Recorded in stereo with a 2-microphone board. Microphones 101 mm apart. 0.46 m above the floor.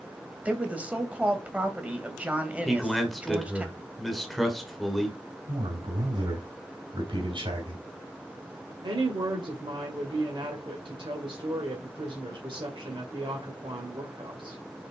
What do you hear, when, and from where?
0.5 s a woman speaking: 15° right (ahead or behind), 2 m
2.6 s a man speaking: centre (ahead or behind), 2.0 m
5.5 s a man speaking: 55° right (ahead or behind), 4 m
8.8 s a woman speaking: 50° right (ahead or behind), 2 m